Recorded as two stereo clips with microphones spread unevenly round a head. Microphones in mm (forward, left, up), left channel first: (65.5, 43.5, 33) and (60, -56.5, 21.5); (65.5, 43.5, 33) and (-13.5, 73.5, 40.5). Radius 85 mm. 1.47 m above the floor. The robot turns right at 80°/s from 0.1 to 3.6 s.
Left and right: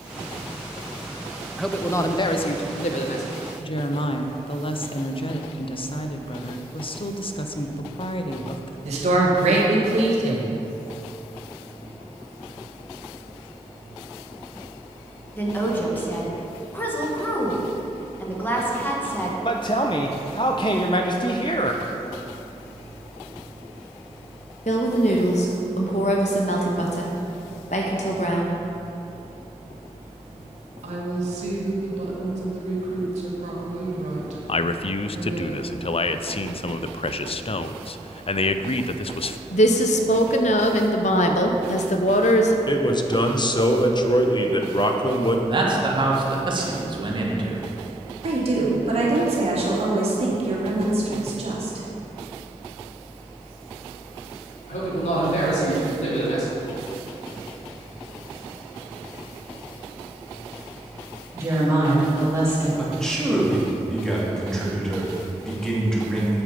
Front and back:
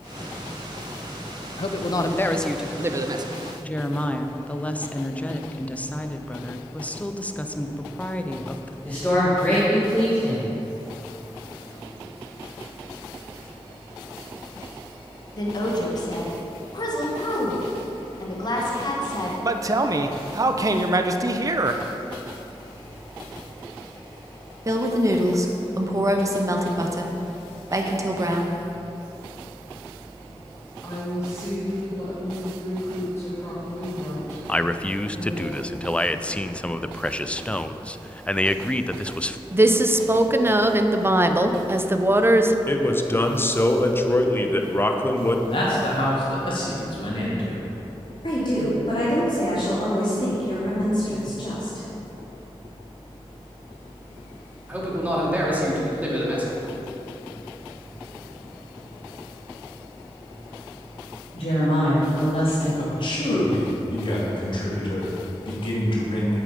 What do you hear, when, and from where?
1.6 s a man speaking: 5° right, 0.7 m; by 3.3 s 135° left, 0.7 m
3.6 s a woman speaking: 50° left, 0.8 m
8.8 s a man speaking: 100° right, 2.0 m
15.4 s a woman speaking: 15° left, 2 m
19.4 s a man speaking: 130° left, 0.5 m
24.6 s a woman speaking: 110° left, 1.1 m
30.8 s a woman speaking: 95° right, 2 m
34.5 s a man speaking: 55° left, 0.5 m
39.5 s a woman speaking: 95° left, 0.7 m
42.7 s a man speaking: 45° left, 0.9 m
45.5 s a man speaking: 55° right, 1.9 m
48.2 s a woman speaking: 75° right, 2.5 m
54.7 s a man speaking: 90° left, 2.5 m
61.3 s a woman speaking: 35° right, 3.5 m
62.8 s a man speaking: straight ahead, 3 m